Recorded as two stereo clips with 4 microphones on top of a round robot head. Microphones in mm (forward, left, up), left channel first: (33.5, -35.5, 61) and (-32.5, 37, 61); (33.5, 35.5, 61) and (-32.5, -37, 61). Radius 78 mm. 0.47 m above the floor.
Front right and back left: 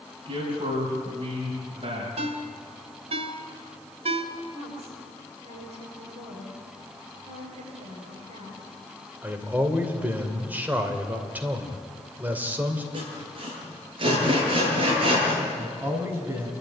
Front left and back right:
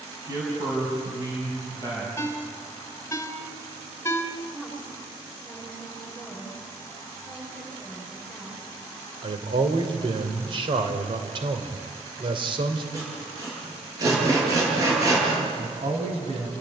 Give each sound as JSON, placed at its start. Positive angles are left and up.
{"t": 0.2, "sound": "a man speaking", "azimuth_deg": 170, "distance_m": 4.5}
{"t": 2.2, "sound": "a ringtone", "azimuth_deg": 115, "distance_m": 1.8}
{"t": 4.5, "sound": "a woman speaking", "azimuth_deg": 155, "distance_m": 9.5}
{"t": 9.2, "sound": "a man speaking", "azimuth_deg": -155, "distance_m": 2.5}
{"t": 12.9, "sound": "sawing", "azimuth_deg": 170, "distance_m": 10.0}
{"t": 15.5, "sound": "a man speaking", "azimuth_deg": -160, "distance_m": 4.5}